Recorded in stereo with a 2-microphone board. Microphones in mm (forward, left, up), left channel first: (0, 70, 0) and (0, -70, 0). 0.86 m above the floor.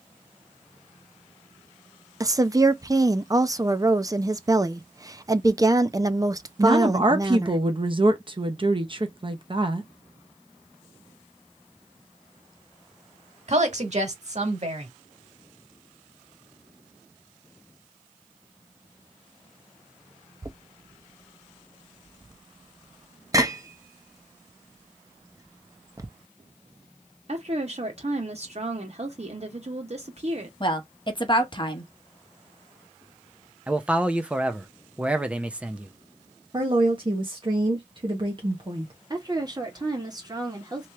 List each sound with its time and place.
2.2 s a woman speaking: 25° right (ahead or behind), 0.5 m
6.6 s a woman speaking: 35° right (ahead or behind), 0.7 m
13.5 s a woman speaking: 55° right (ahead or behind), 1.7 m
20.4 s knocking: 25° right (ahead or behind), 0.6 m
27.3 s a woman speaking: 50° right (ahead or behind), 1.6 m
30.6 s a woman speaking: 35° left (ahead or behind), 1.2 m
33.7 s a man speaking: 10° right (ahead or behind), 0.7 m
36.5 s a woman speaking: 35° right (ahead or behind), 1.1 m
39.1 s a woman speaking: 30° right (ahead or behind), 1.8 m